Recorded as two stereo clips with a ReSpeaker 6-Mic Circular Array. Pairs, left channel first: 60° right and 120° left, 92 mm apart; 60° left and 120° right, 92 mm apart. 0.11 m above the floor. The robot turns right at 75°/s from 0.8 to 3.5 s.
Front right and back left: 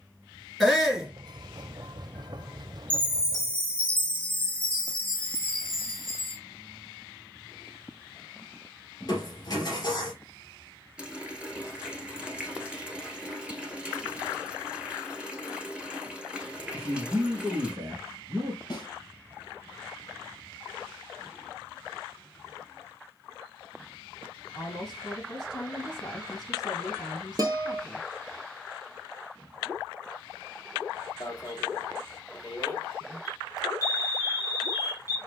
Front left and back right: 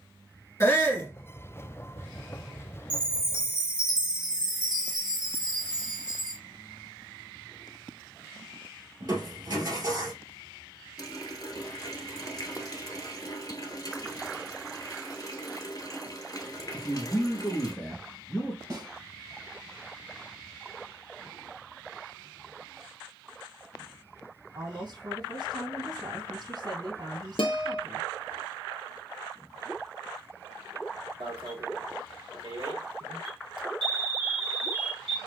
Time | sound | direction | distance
0.6 | a shout | 30° left | 1.6 m
2.9 | a chime | 130° right | 2.5 m
9.0 | crushing | 95° right | 1.9 m
11.0 | a running tap | 45° left | 1.1 m
16.7 | a man speaking | 135° left | 1.2 m
18.7 | a snare drum | 90° right | 2.5 m
24.6 | a woman speaking | 90° right | 3.5 m
27.4 | a guitar | 75° left | 0.8 m
31.2 | an alarm | 110° right | 3 m